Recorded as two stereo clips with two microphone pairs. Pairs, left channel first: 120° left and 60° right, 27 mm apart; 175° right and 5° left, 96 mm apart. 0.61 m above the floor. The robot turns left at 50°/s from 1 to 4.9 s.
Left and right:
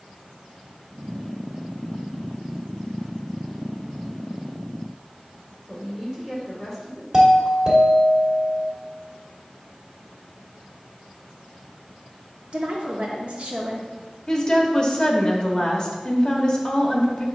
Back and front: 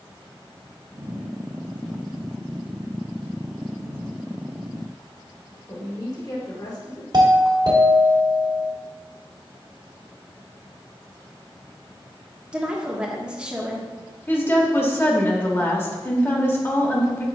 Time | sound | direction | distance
5.7 | a woman speaking | 140° right | 2 m
7.1 | a doorbell | 10° right | 1.8 m
12.5 | a woman speaking | 75° right | 1.2 m
14.3 | a woman speaking | 140° left | 1.1 m